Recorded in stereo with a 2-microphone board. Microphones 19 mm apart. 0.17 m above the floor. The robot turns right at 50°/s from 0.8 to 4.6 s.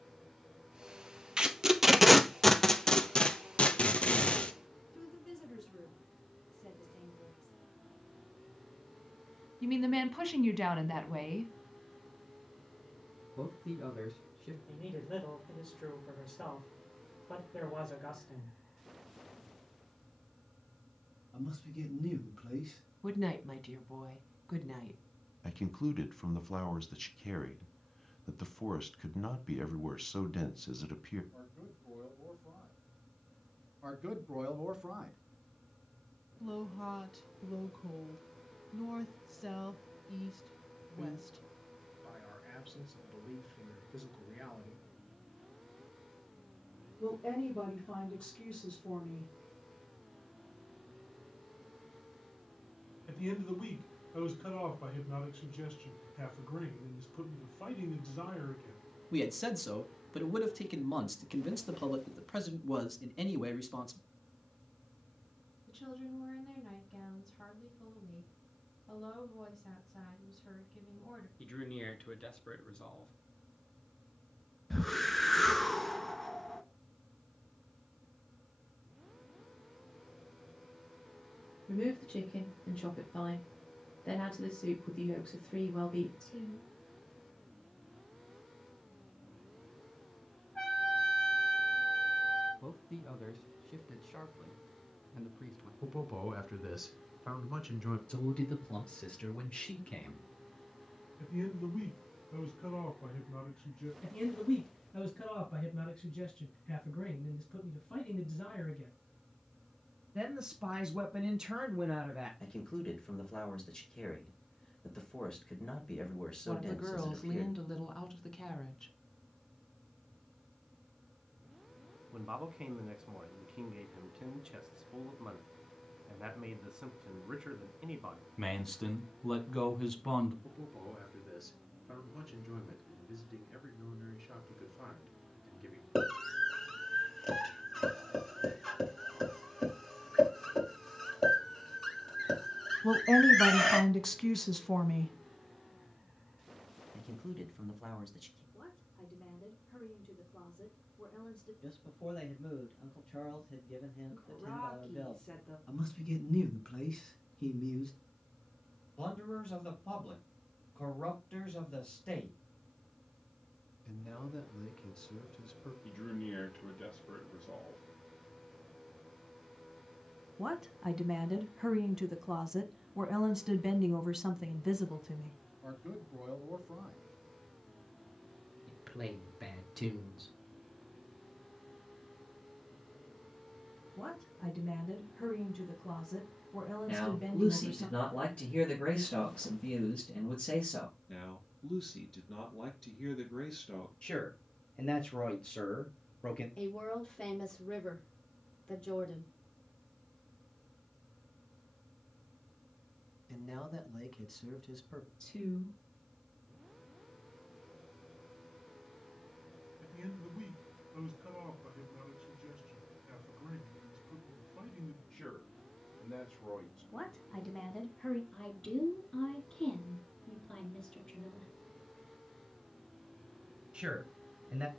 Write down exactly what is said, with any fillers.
Through the visitor's room, said the same voice. You mean the man pushing you down in that way? Both the others shifted. They needed little, it is true, for herself, but there was Augustine. I must be getting near the place. Good night, my dear boy. Good night. I concluded from the flowers that she carried that the forest could not be everywhere so dense as it appeared. Are good broiled or fried? Are good broiled or fried? Blow hot, blow cold. North, south, east, west. By our absence of belief in your physical reality. Will anybody find excuses for me? At the end of the week, I was cut off by hypnotic suggestion, half a grain, and this put me to fighting the desire again. We had said so, but it would have taken months to convince the public that the president was in any way responsible. The children were in their nightgowns, hardly full awake. A low voice outside was heard giving orders. He drew near to a desperate resolve. Remove the chicken and chop it fine. Then add to the soup with the yolks of three well-beaten. Tea. Both the others shifted sharply, and the priest went. Popopo, after this, found much enjoyment. So did the plump sister when she came. At the end of the week, I was cut off by hypnotic suggestion. At the end of the week, I was cut off by hypnotic suggestion, half a grain, and this put me to fighting the desire again. Then the spy's weapon in turn went out of act. I concluded from the flowers that she carried that the forest could not be everywhere so dense as it appeared. One of the girls leaned a little out of the carriage. When Babo came the next morning, the king gave him ten chests full of money, and that made the simpleton richer than anybody. Manston let go his bond. Popopo, after this, found much enjoyment in visiting every millinery shop he could find, and giving... Will anybody find excuses for me? I concluded from the flowers that she... What? I demanded, hurrying to the closet, where Ellen's... Just before they had moved, Uncle Charles had given him the ten dollar bill. Said the... I must be getting near the place, he mused. Plunderers of the public, corrupters of the state. And now that Lick had served his purpose... He drew near to a desperate resolve. What? I demanded, hurrying to the closet, where Ellen stood bending over something invisible to me. Are good broiled or fried? It played bad tunes. What? I demanded, hurrying to the closet, where Ellen now, stood bending Lucy over something. Now, Lucy did not like to hear the Greystalks abused, and would say so. Now, Lucy did not like to hear the Greystalk. Sure, and that's right, sir. Broken. A world-famous river, the Jordan. And now that lake had served his purpose. Two. At the end of the week, I was cut off by hypnotic suggestion, half a grain, and was put into fighting the... Sure, and that's right. What? I demanded. Hurry. I do, I can, replied Mister Travilla. Sure, and that...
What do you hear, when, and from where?
1.4 s tape being pulled: 40° right (ahead or behind), 0.9 m; by 4.5 s 60° left (ahead or behind), 0.9 m
4.9 s a woman speaking: 25° left (ahead or behind), 4 m
9.6 s a woman speaking: centre (ahead or behind), 1.0 m
13.4 s a man speaking: 15° left (ahead or behind), 2.5 m
14.7 s a man speaking: 30° left (ahead or behind), 6 m
21.3 s a man speaking: 30° left (ahead or behind), 5 m
23.0 s a woman speaking: 15° left (ahead or behind), 1.1 m
25.4 s a man speaking: 15° left (ahead or behind), 1.0 m
31.3 s a man speaking: 35° left (ahead or behind), 6 m
33.8 s a man speaking: 35° right (ahead or behind), 1.6 m
36.4 s a woman speaking: 5° left (ahead or behind), 1.0 m
41.0 s a man speaking: 15° left (ahead or behind), 3 m
47.0 s a woman speaking: 70° left (ahead or behind), 4.5 m
53.1 s a man speaking: 50° left (ahead or behind), 4 m
59.1 s a man speaking: 5° left (ahead or behind), 1.4 m
65.7 s a woman speaking: 15° left (ahead or behind), 5.5 m
71.4 s a man speaking: 55° left (ahead or behind), 2 m
74.7 s a whoosh: 15° left (ahead or behind), 0.8 m
81.7 s a woman speaking: 65° left (ahead or behind), 3 m
86.2 s a woman speaking: 45° left (ahead or behind), 4 m
90.5 s a trumpet: 40° left (ahead or behind), 3.5 m
92.6 s a man speaking: 15° left (ahead or behind), 1.2 m
95.8 s a man speaking: 10° right (ahead or behind), 1.6 m
98.1 s a man speaking: 60° left (ahead or behind), 2.5 m
101.2 s a man speaking: 45° left (ahead or behind), 2.5 m
104.0 s a man speaking: 40° left (ahead or behind), 3.5 m
110.2 s a woman speaking: 25° right (ahead or behind), 1.3 m
112.4 s a man speaking: 45° left (ahead or behind), 4 m
116.5 s a woman speaking: 25° left (ahead or behind), 1.6 m
122.1 s a man speaking: 35° right (ahead or behind), 1.5 m
128.4 s a man speaking: 20° left (ahead or behind), 1.6 m
130.4 s a man speaking: 10° left (ahead or behind), 3.5 m
135.9 s a scream: 25° left (ahead or behind), 5 m
142.8 s a woman speaking: 15° left (ahead or behind), 1.2 m
146.9 s a man speaking: centre (ahead or behind), 1.8 m
148.5 s a woman speaking: 60° left (ahead or behind), 4.5 m
151.6 s a man speaking: 45° left (ahead or behind), 4 m
154.2 s a woman speaking: 50° left (ahead or behind), 4 m
155.7 s a man speaking: 40° left (ahead or behind), 1.9 m
159.0 s a man speaking: 70° left (ahead or behind), 4.5 m
163.8 s a man speaking: 40° left (ahead or behind), 1.5 m
165.8 s a man speaking: 65° left (ahead or behind), 5.5 m
170.4 s a woman speaking: 20° right (ahead or behind), 1.0 m
175.6 s a man speaking: 10° right (ahead or behind), 1.3 m
178.7 s a man speaking: centre (ahead or behind), 3 m
184.0 s a woman speaking: 40° left (ahead or behind), 4 m
186.9 s a man speaking: 70° left (ahead or behind), 5 m
191.1 s a man speaking: 10° left (ahead or behind), 5.5 m
194.0 s a man speaking: 65° left (ahead or behind), 3 m
196.6 s a woman speaking: 50° left (ahead or behind), 4.5 m
203.3 s a man speaking: 15° left (ahead or behind), 1.4 m
205.2 s a woman speaking: 50° left (ahead or behind), 3 m
209.8 s a man speaking: 25° right (ahead or behind), 2 m
215.1 s a man speaking: 40° left (ahead or behind), 5 m
216.9 s a woman speaking: 20° left (ahead or behind), 1.6 m
218.3 s a woman speaking: 40° left (ahead or behind), 4 m
223.7 s a man speaking: 55° right (ahead or behind), 2.5 m